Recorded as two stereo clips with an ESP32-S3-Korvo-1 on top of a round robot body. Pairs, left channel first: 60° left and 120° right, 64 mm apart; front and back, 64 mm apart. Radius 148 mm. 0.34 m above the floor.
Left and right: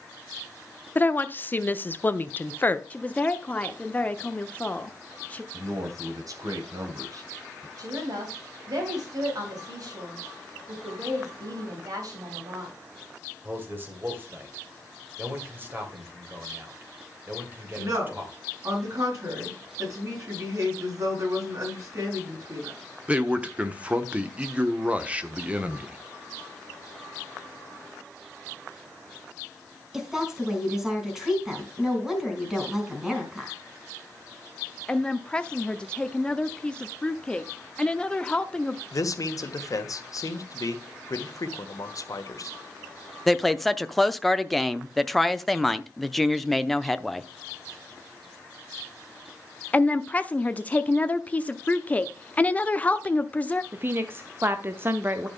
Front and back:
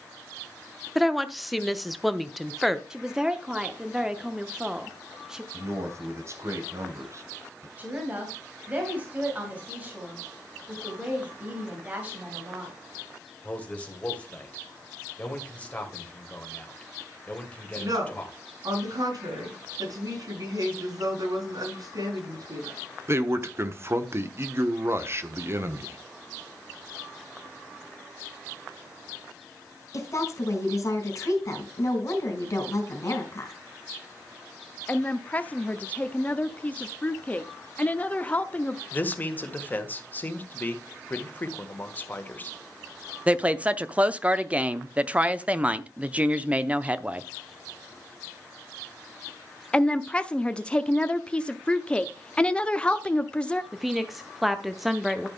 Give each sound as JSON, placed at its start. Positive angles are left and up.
{"t": 0.9, "sound": "a woman speaking", "azimuth_deg": 90, "distance_m": 1.0}
{"t": 2.9, "sound": "a woman speaking", "azimuth_deg": 105, "distance_m": 1.0}
{"t": 5.5, "sound": "a man speaking", "azimuth_deg": -140, "distance_m": 3.0}
{"t": 7.8, "sound": "a woman speaking", "azimuth_deg": -115, "distance_m": 3.0}
{"t": 13.4, "sound": "a man speaking", "azimuth_deg": -65, "distance_m": 3.0}
{"t": 17.8, "sound": "a woman speaking", "azimuth_deg": -155, "distance_m": 5.0}
{"t": 23.1, "sound": "a man speaking", "azimuth_deg": 180, "distance_m": 1.4}
{"t": 29.9, "sound": "a woman speaking", "azimuth_deg": -35, "distance_m": 3.5}
{"t": 34.9, "sound": "a woman speaking", "azimuth_deg": 10, "distance_m": 0.8}
{"t": 38.9, "sound": "a man speaking", "azimuth_deg": 60, "distance_m": 1.5}
{"t": 43.3, "sound": "a woman speaking", "azimuth_deg": 145, "distance_m": 0.8}
{"t": 49.7, "sound": "a woman speaking", "azimuth_deg": 45, "distance_m": 0.8}
{"t": 53.7, "sound": "a woman speaking", "azimuth_deg": -95, "distance_m": 1.0}